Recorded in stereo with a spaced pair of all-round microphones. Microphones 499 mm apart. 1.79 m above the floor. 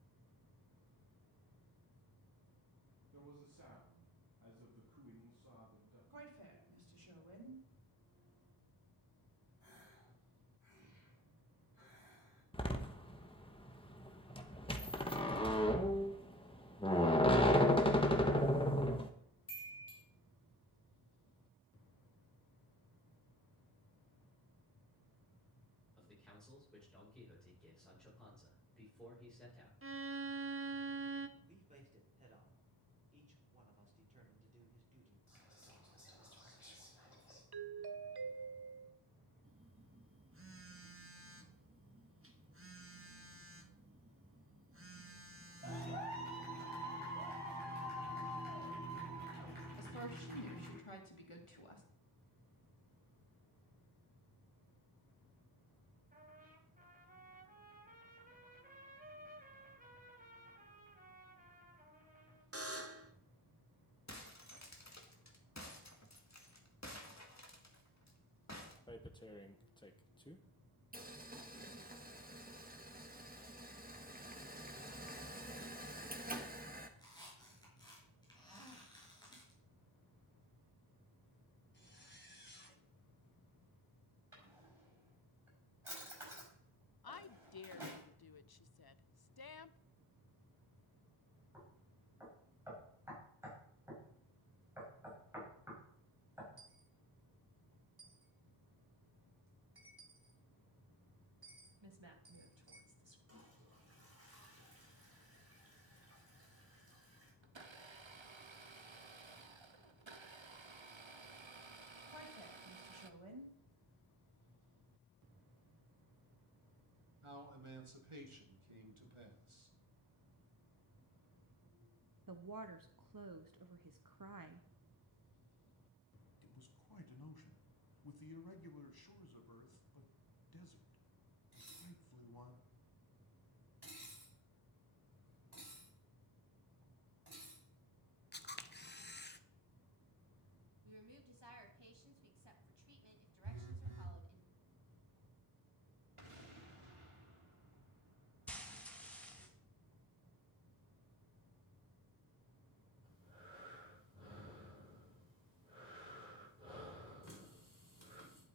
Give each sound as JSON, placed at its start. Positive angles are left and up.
{"t": 3.1, "sound": "a man speaking", "side_deg": -40, "distance_m": 3.5}
{"t": 6.1, "sound": "a woman speaking", "side_deg": -85, "distance_m": 4.5}
{"t": 9.6, "sound": "a gasp", "side_deg": -35, "distance_m": 8.0}
{"t": 12.5, "sound": "a door slam", "side_deg": 10, "distance_m": 1.2}
{"t": 19.5, "sound": "a chime", "side_deg": 25, "distance_m": 6.5}
{"t": 26.0, "sound": "a man speaking", "side_deg": 0, "distance_m": 9.0}
{"t": 29.8, "sound": "a violin", "side_deg": -25, "distance_m": 0.8}
{"t": 31.4, "sound": "a man speaking", "side_deg": -15, "distance_m": 5.0}
{"t": 35.3, "sound": "whispering", "side_deg": 65, "distance_m": 4.0}
{"t": 37.5, "sound": "a doorbell", "side_deg": -50, "distance_m": 0.6}
{"t": 39.4, "sound": "a phone buzzing", "side_deg": -25, "distance_m": 1.3}
{"t": 45.6, "sound": "a clap", "side_deg": -20, "distance_m": 6.5}
{"t": 49.8, "sound": "a woman speaking", "side_deg": 80, "distance_m": 2.5}
{"t": 56.1, "sound": "a trumpet", "side_deg": -15, "distance_m": 2.5}
{"t": 62.5, "sound": "a buzzer", "side_deg": -30, "distance_m": 1.2}
{"t": 64.1, "sound": "breaking glass", "side_deg": 30, "distance_m": 2.0}
{"t": 68.9, "sound": "tearing paper", "side_deg": 10, "distance_m": 1.1}
{"t": 70.9, "sound": "boiling", "side_deg": -15, "distance_m": 1.4}
{"t": 77.0, "sound": "a squeak", "side_deg": 10, "distance_m": 5.5}
{"t": 81.7, "sound": "a zipper", "side_deg": 20, "distance_m": 2.0}
{"t": 84.3, "sound": "a drawer", "side_deg": -75, "distance_m": 5.5}
{"t": 87.0, "sound": "a woman speaking", "side_deg": 50, "distance_m": 0.6}
{"t": 91.5, "sound": "knocking", "side_deg": -5, "distance_m": 6.5}
{"t": 96.6, "sound": "a dropped coin", "side_deg": -50, "distance_m": 2.5}
{"t": 101.8, "sound": "a woman speaking", "side_deg": -60, "distance_m": 3.0}
{"t": 103.3, "sound": "a toilet flushing", "side_deg": -25, "distance_m": 4.0}
{"t": 107.4, "sound": "a blender", "side_deg": -65, "distance_m": 0.9}
{"t": 112.1, "sound": "a woman speaking", "side_deg": -70, "distance_m": 3.0}
{"t": 117.2, "sound": "a man speaking", "side_deg": -75, "distance_m": 2.5}
{"t": 122.3, "sound": "a woman speaking", "side_deg": -40, "distance_m": 0.7}
{"t": 126.4, "sound": "a man speaking", "side_deg": 45, "distance_m": 1.7}
{"t": 131.5, "sound": "dishes clattering", "side_deg": -50, "distance_m": 4.5}
{"t": 138.3, "sound": "a camera shutter", "side_deg": 20, "distance_m": 0.7}
{"t": 140.8, "sound": "a woman speaking", "side_deg": -55, "distance_m": 2.5}
{"t": 143.4, "sound": "a phone buzzing", "side_deg": -80, "distance_m": 1.6}
{"t": 146.2, "sound": "an explosion", "side_deg": -75, "distance_m": 3.5}
{"t": 148.5, "sound": "frying", "side_deg": 5, "distance_m": 1.9}
{"t": 153.0, "sound": "breathing", "side_deg": -10, "distance_m": 9.0}
{"t": 157.2, "sound": "a running tap", "side_deg": 50, "distance_m": 4.0}